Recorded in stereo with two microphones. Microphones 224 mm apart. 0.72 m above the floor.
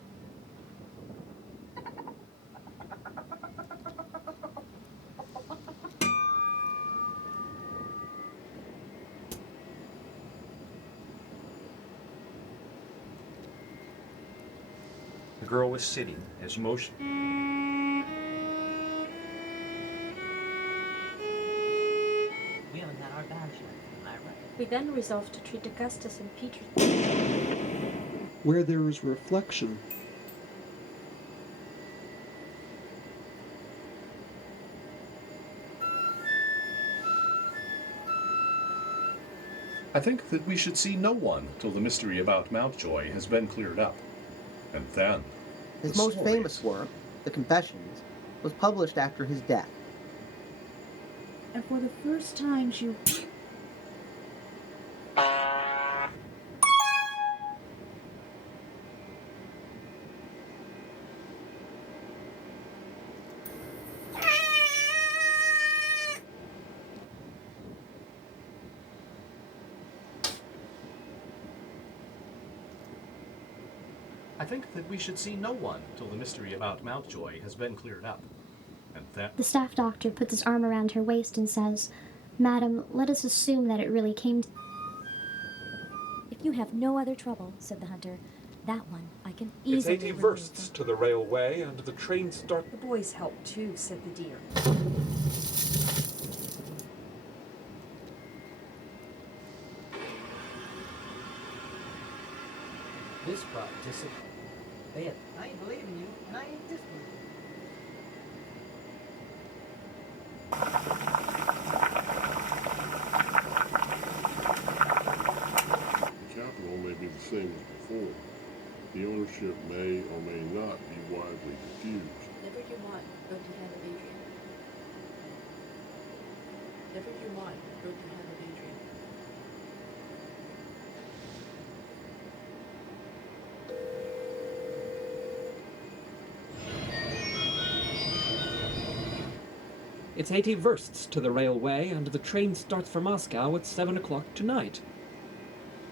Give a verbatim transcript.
The girl was sitting as most we haven't had our baths yet, am I right? We then resolved to treat Augustus and Peter. Where there is reflection. I think that we should see no one till the mystery about Mountjoy has been cleared up. And then... His most stories. famous work, The Confessions, was published after his death. And for the first time you... I think that we should see no one till the mystery about Mountjoy has been cleared up. And then... The staff doctor puts his arm around her waist and says, "Madam, let us assume that it really came to..." "If you have no other trouble," said the hunter, "that one I can easily..." "It's eighty versts to the railway, and the train start..." "The boys help too," said the deer. This brought discipline. They had, I ain't believing you, and I ain't disbelieving you. The capital may be the same as before. The ownership may or may not be widely diffused. Never you want, go to hand of Adrian. Never you want, go to hand of Adrian. It's eighty versts to the railway, and the train starts for Moscow at seven o'clock tonight."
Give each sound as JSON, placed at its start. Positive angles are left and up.
{"t": 1.8, "sound": "laughter", "side_deg": -10, "distance_m": 5.0}
{"t": 6.0, "sound": "a guitar", "side_deg": 30, "distance_m": 1.2}
{"t": 9.3, "sound": "a crack", "side_deg": 5, "distance_m": 3.5}
{"t": 15.4, "sound": "a man speaking", "side_deg": 15, "distance_m": 1.7}
{"t": 17.0, "sound": "a violin", "side_deg": -40, "distance_m": 2.0}
{"t": 22.7, "sound": "a man speaking", "side_deg": -15, "distance_m": 3.5}
{"t": 24.6, "sound": "a woman speaking", "side_deg": 5, "distance_m": 1.8}
{"t": 26.8, "sound": "an explosion", "side_deg": 35, "distance_m": 0.5}
{"t": 28.4, "sound": "a man speaking", "side_deg": 30, "distance_m": 0.7}
{"t": 29.9, "sound": "a chime", "side_deg": -30, "distance_m": 2.5}
{"t": 35.8, "sound": "a flute", "side_deg": -30, "distance_m": 1.8}
{"t": 39.9, "sound": "a man speaking", "side_deg": -45, "distance_m": 1.5}
{"t": 45.8, "sound": "a man speaking", "side_deg": 15, "distance_m": 0.6}
{"t": 51.5, "sound": "a woman speaking", "side_deg": -10, "distance_m": 1.9}
{"t": 53.1, "sound": "a clunk", "side_deg": -30, "distance_m": 2.0}
{"t": 55.2, "sound": "a buzzer", "side_deg": 25, "distance_m": 0.5}
{"t": 56.6, "sound": "an alarm", "side_deg": -30, "distance_m": 2.5}
{"t": 63.5, "sound": "a cat meowing", "side_deg": -15, "distance_m": 3.0}
{"t": 70.2, "sound": "a snare drum", "side_deg": 5, "distance_m": 2.0}
{"t": 74.4, "sound": "a man speaking", "side_deg": 5, "distance_m": 2.5}
{"t": 79.4, "sound": "a woman speaking", "side_deg": -5, "distance_m": 1.1}
{"t": 84.5, "sound": "a flute", "side_deg": -20, "distance_m": 3.5}
{"t": 86.3, "sound": "a woman speaking", "side_deg": 0, "distance_m": 0.8}
{"t": 89.7, "sound": "a man speaking", "side_deg": -10, "distance_m": 3.0}
{"t": 92.7, "sound": "a woman speaking", "side_deg": 10, "distance_m": 1.9}
{"t": 94.5, "sound": "an explosion", "side_deg": -20, "distance_m": 0.7}
{"t": 99.9, "sound": "a blender", "side_deg": -5, "distance_m": 4.5}
{"t": 103.2, "sound": "a man speaking", "side_deg": -5, "distance_m": 3.0}
{"t": 105.3, "sound": "a man speaking", "side_deg": -5, "distance_m": 4.0}
{"t": 110.5, "sound": "boiling", "side_deg": -35, "distance_m": 0.7}
{"t": 116.2, "sound": "a man speaking", "side_deg": -45, "distance_m": 1.1}
{"t": 122.4, "sound": "a woman speaking", "side_deg": -20, "distance_m": 3.0}
{"t": 126.9, "sound": "a woman speaking", "side_deg": -15, "distance_m": 3.0}
{"t": 133.7, "sound": "a phone ringing", "side_deg": -15, "distance_m": 5.5}
{"t": 136.5, "sound": "a phone ringing", "side_deg": 0, "distance_m": 5.5}
{"t": 140.2, "sound": "a man speaking", "side_deg": -30, "distance_m": 1.0}